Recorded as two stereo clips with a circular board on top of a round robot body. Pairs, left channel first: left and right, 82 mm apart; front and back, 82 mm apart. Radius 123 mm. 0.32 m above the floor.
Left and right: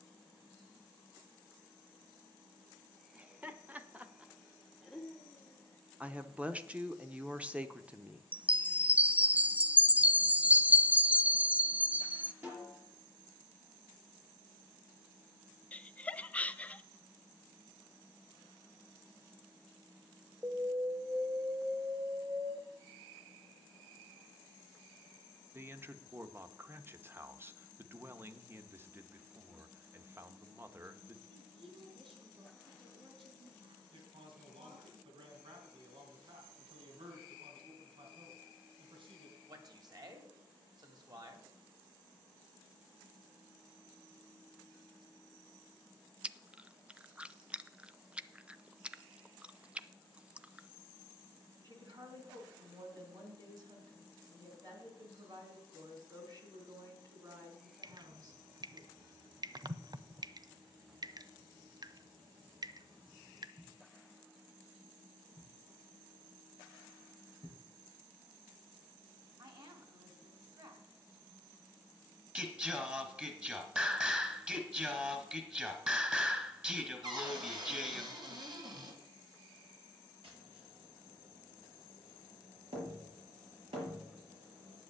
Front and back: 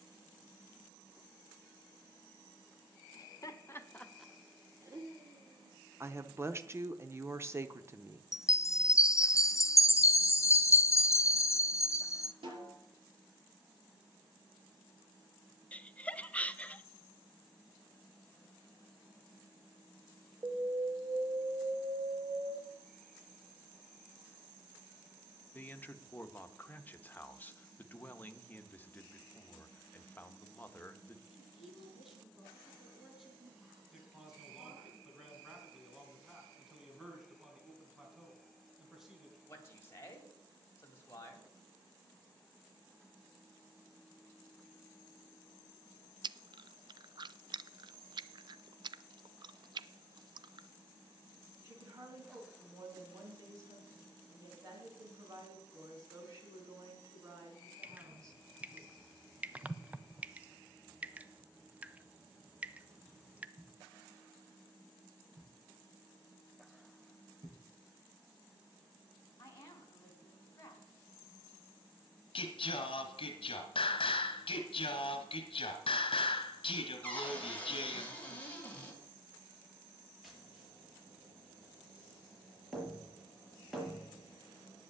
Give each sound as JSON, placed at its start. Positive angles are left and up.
{"t": 3.1, "sound": "laughter", "azimuth_deg": -25, "distance_m": 2.0}
{"t": 6.0, "sound": "a woman speaking", "azimuth_deg": -155, "distance_m": 0.9}
{"t": 8.3, "sound": "a chime", "azimuth_deg": -25, "distance_m": 0.8}
{"t": 12.4, "sound": "a snare drum", "azimuth_deg": -155, "distance_m": 5.5}
{"t": 15.7, "sound": "laughter", "azimuth_deg": 45, "distance_m": 1.0}
{"t": 20.4, "sound": "an alarm", "azimuth_deg": -145, "distance_m": 1.3}
{"t": 25.5, "sound": "a man speaking", "azimuth_deg": -50, "distance_m": 1.1}
{"t": 31.3, "sound": "a woman speaking", "azimuth_deg": -95, "distance_m": 5.5}
{"t": 33.9, "sound": "a man speaking", "azimuth_deg": -95, "distance_m": 3.5}
{"t": 39.5, "sound": "a man speaking", "azimuth_deg": -60, "distance_m": 3.0}
{"t": 46.2, "sound": "chewing", "azimuth_deg": -165, "distance_m": 0.6}
{"t": 51.6, "sound": "a woman speaking", "azimuth_deg": -130, "distance_m": 4.0}
{"t": 57.8, "sound": "dripping", "azimuth_deg": -110, "distance_m": 0.7}
{"t": 63.6, "sound": "a thud", "azimuth_deg": -135, "distance_m": 7.5}
{"t": 69.4, "sound": "a woman speaking", "azimuth_deg": -60, "distance_m": 3.5}
{"t": 72.3, "sound": "singing", "azimuth_deg": -15, "distance_m": 1.3}
{"t": 77.0, "sound": "a cupboard door", "azimuth_deg": -70, "distance_m": 3.0}
{"t": 80.2, "sound": "tapping", "azimuth_deg": -95, "distance_m": 6.0}